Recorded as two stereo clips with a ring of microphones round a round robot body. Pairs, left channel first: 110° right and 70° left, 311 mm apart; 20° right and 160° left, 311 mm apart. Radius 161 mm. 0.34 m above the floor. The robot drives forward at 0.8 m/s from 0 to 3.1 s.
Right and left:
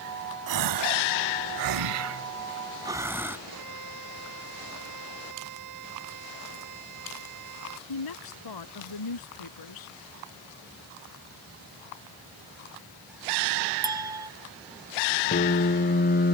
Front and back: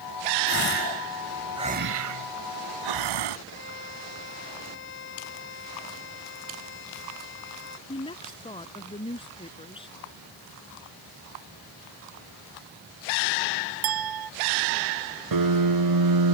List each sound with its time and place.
0.5 s a gasp: 30° left; by 3.4 s 150° left
3.5 s a violin: 35° left
7.9 s a woman speaking: 95° right
13.8 s a clink: 145° left
15.3 s a piano: 175° right